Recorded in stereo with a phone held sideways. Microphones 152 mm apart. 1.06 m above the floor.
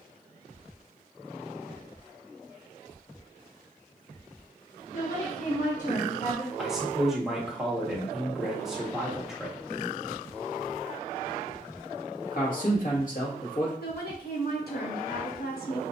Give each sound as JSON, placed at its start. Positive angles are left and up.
{"t": 4.9, "sound": "a woman speaking", "side_deg": 55, "distance_m": 1.1}
{"t": 6.6, "sound": "a man speaking", "side_deg": 0, "distance_m": 1.3}
{"t": 12.3, "sound": "a man speaking", "side_deg": 60, "distance_m": 1.6}
{"t": 13.8, "sound": "a woman speaking", "side_deg": 80, "distance_m": 1.3}